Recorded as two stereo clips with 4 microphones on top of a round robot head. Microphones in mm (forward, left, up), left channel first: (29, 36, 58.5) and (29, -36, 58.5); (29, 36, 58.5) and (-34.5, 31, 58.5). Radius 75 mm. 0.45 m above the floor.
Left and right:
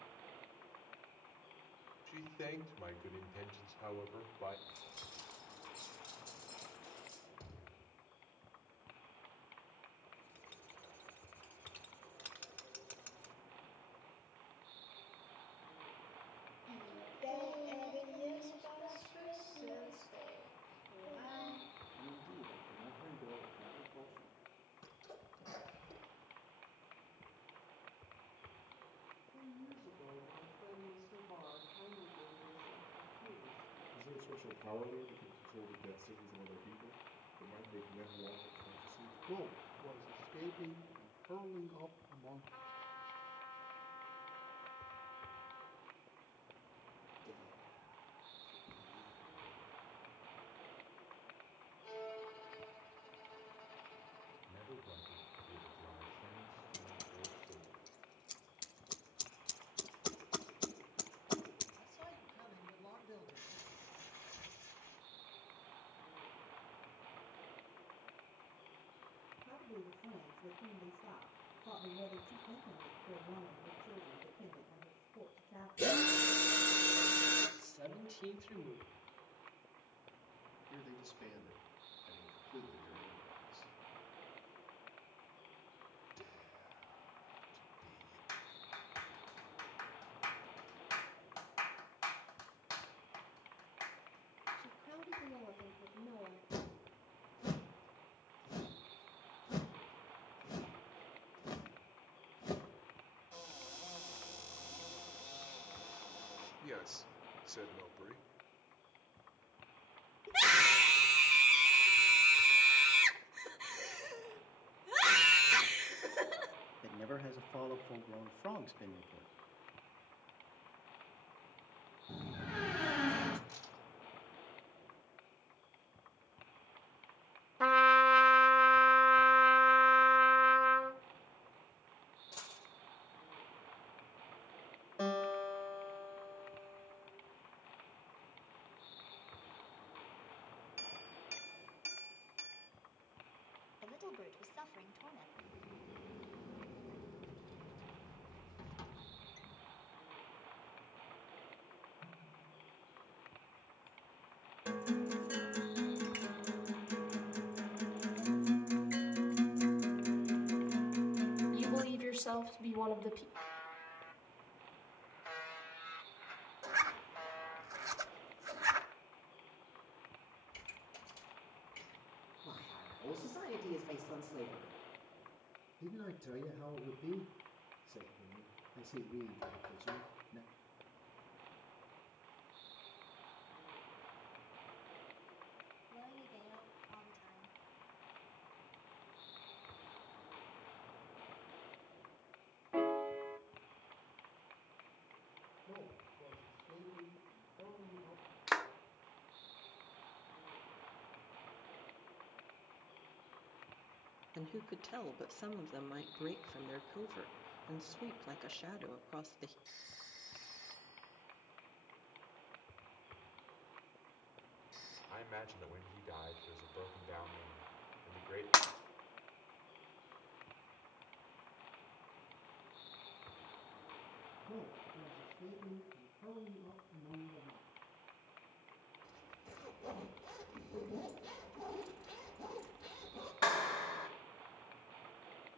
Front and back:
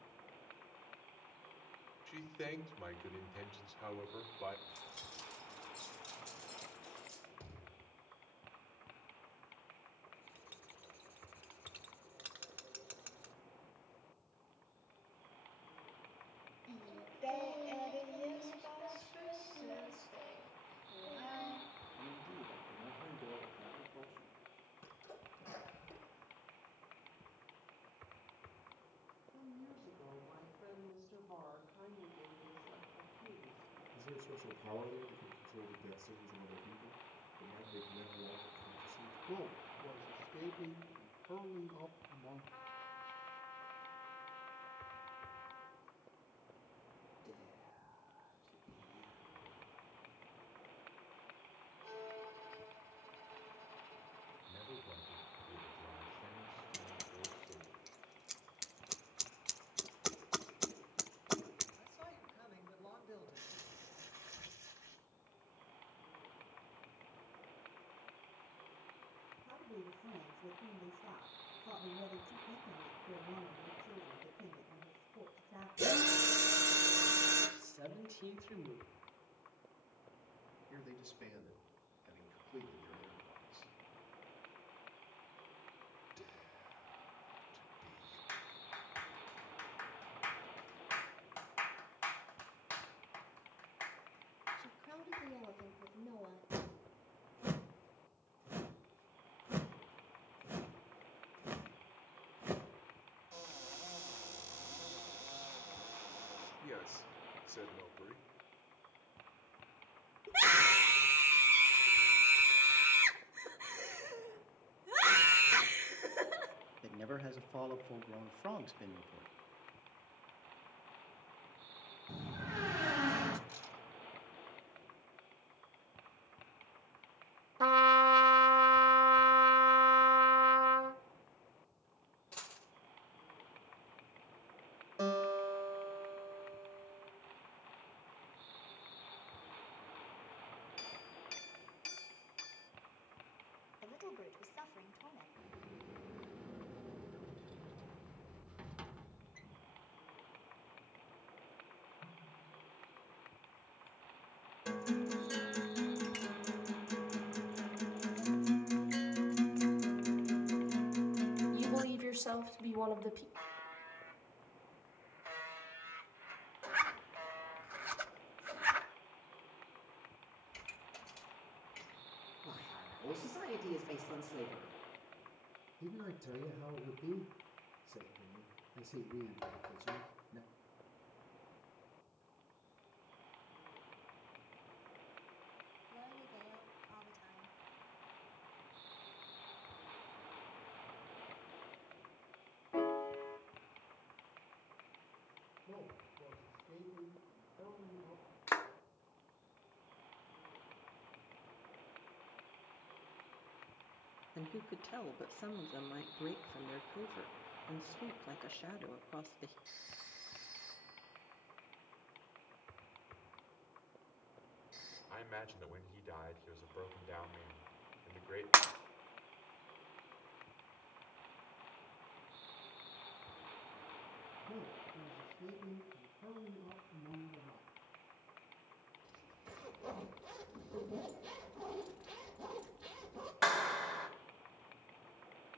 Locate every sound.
2.1 s a man speaking: 100° left, 2.0 m
4.7 s keys jangling: 80° left, 9.5 m
7.4 s a thud: 70° left, 9 m
10.1 s writing: 140° left, 1.7 m
16.7 s singing: 85° left, 2.5 m
21.9 s a man speaking: 100° left, 3.5 m
24.8 s a sneeze: 55° left, 9.5 m
29.3 s a woman speaking: 115° left, 5 m
33.9 s a man speaking: 150° left, 7 m
39.3 s a man speaking: 40° left, 2 m
42.5 s a trumpet: 55° left, 1.9 m
47.2 s whispering: 105° left, 6.5 m
51.8 s a violin: 155° left, 3 m
54.5 s a man speaking: 100° left, 2.5 m
56.7 s scissors: 100° left, 0.9 m
61.8 s a man speaking: 70° left, 6 m
63.4 s crumpling: 145° left, 8.5 m
69.5 s a woman speaking: 150° left, 8 m
75.8 s a drill: 150° left, 6 m
77.6 s a man speaking: 165° left, 1.9 m
80.7 s a man speaking: 115° left, 8 m
86.2 s whispering: 85° left, 2.5 m
88.3 s a clap: 60° left, 3.5 m
94.6 s a woman speaking: 105° left, 8 m
96.5 s a whoosh: 130° left, 0.6 m
103.3 s a cupboard door: 150° left, 1.9 m
106.6 s a man speaking: 10° right, 0.8 m
110.3 s a scream: 175° right, 1.0 m
116.8 s a man speaking: 130° left, 1.0 m
122.1 s a door slam: 160° left, 1.8 m
123.5 s a crack: 140° left, 7 m
127.6 s a trumpet: 170° right, 0.5 m
132.3 s a dropped coin: 70° left, 5 m
135.0 s a guitar: 160° left, 1.4 m
140.8 s a clink: 60° right, 0.9 m
143.8 s a woman speaking: 25° left, 1.2 m
145.4 s a sliding door: 115° left, 0.6 m
152.0 s a running tap: 60° left, 4 m
154.7 s a guitar: 65° right, 1.1 m
161.5 s a woman speaking: 155° left, 2 m
163.3 s a buzzer: 135° left, 4.5 m
166.6 s a zipper: 120° right, 0.8 m
170.5 s a pop: 85° left, 6 m
172.4 s a man speaking: 90° left, 3.5 m
175.8 s a man speaking: 155° left, 3 m
179.4 s knocking: 90° left, 2 m
185.9 s a woman speaking: 150° left, 3 m
192.7 s a piano: 25° right, 0.7 m
195.7 s a man speaking: 130° left, 6.5 m
198.5 s a clap: 5° right, 0.8 m
204.3 s a woman speaking: 10° right, 0.7 m
209.7 s a phone ringing: 120° left, 7.5 m
215.1 s a man speaking: 70° left, 2.5 m
218.5 s breaking glass: 130° left, 0.7 m
224.5 s a man speaking: 150° left, 5.5 m
229.0 s a zipper: 115° left, 5 m
233.4 s a clap: 100° left, 5.5 m